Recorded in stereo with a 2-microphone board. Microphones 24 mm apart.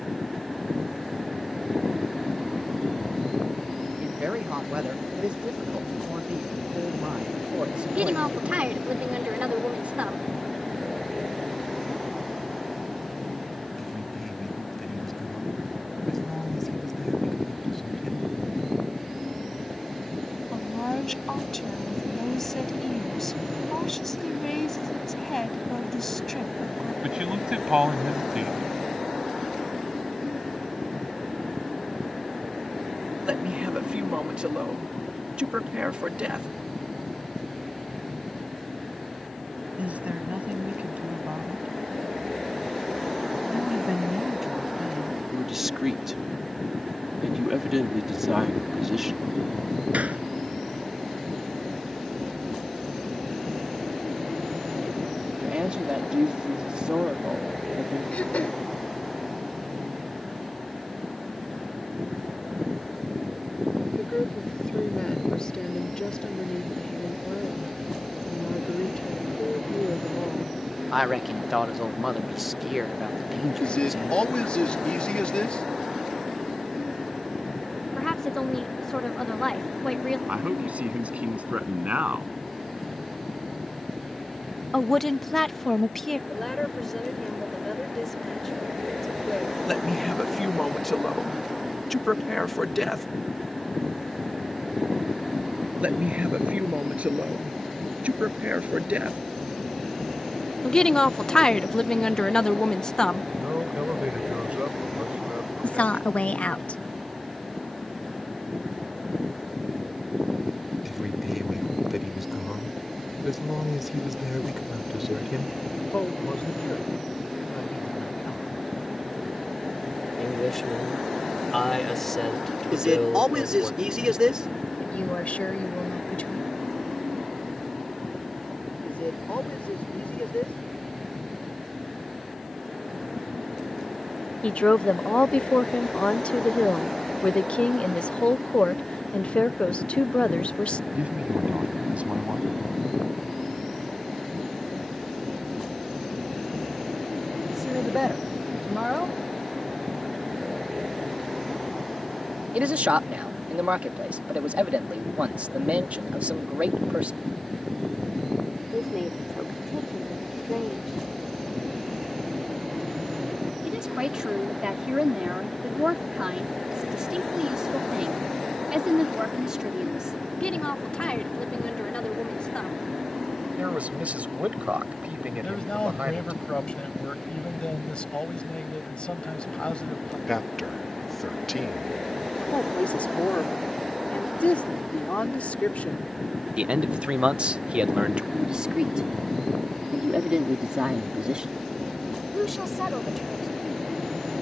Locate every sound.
4.0 s a man speaking: 50° right (ahead or behind)
7.9 s a woman speaking: 75° right (ahead or behind)
13.8 s a man speaking: 10° left (ahead or behind)
20.5 s a woman speaking: 15° left (ahead or behind)
27.0 s a man speaking: 40° right (ahead or behind)
33.2 s a man speaking: 55° right (ahead or behind)
39.8 s a woman speaking: 90° right
43.5 s a woman speaking: 10° right (ahead or behind)
45.3 s a man speaking: 15° right (ahead or behind)
49.9 s a gunshot: 85° right
55.4 s a woman speaking: 50° right (ahead or behind)
58.1 s throat clearing: 75° left (ahead or behind)
64.0 s a woman speaking: 30° left (ahead or behind)
70.9 s a man speaking: 5° right (ahead or behind)
73.6 s a man speaking: 50° left (ahead or behind)
78.0 s a woman speaking: 20° left (ahead or behind)
80.3 s a man speaking: 75° right (ahead or behind)
84.7 s a woman speaking: 10° left (ahead or behind)
86.3 s a woman speaking: 10° left (ahead or behind)
89.7 s a man speaking: 5° left (ahead or behind)
95.8 s a man speaking: 70° right (ahead or behind)
100.6 s a woman speaking: 35° left (ahead or behind)
103.3 s a man speaking: 70° right (ahead or behind)
105.6 s a woman speaking: 70° left (ahead or behind)
110.8 s a man speaking: 5° right (ahead or behind)
115.9 s a man speaking: 85° left
120.2 s a man speaking: 10° left (ahead or behind)
122.7 s a man speaking: 35° right (ahead or behind)
124.8 s a woman speaking: 65° left (ahead or behind)
128.8 s a man speaking: 85° left
134.4 s a woman speaking: 60° left (ahead or behind)
140.9 s a man speaking: 75° right (ahead or behind)
147.5 s a woman speaking: 10° right (ahead or behind)
152.5 s a man speaking: 85° right
158.7 s a woman speaking: 5° right (ahead or behind)
163.6 s a woman speaking: 35° right (ahead or behind)
170.3 s a woman speaking: 45° left (ahead or behind)
173.6 s a man speaking: 80° right
175.3 s a man speaking: 50° left (ahead or behind)
180.3 s a man speaking: 10° left (ahead or behind)
182.4 s a woman speaking: 85° left
186.6 s a man speaking: 55° right (ahead or behind)
188.3 s a man speaking: 45° right (ahead or behind)
192.3 s a woman speaking: 5° right (ahead or behind)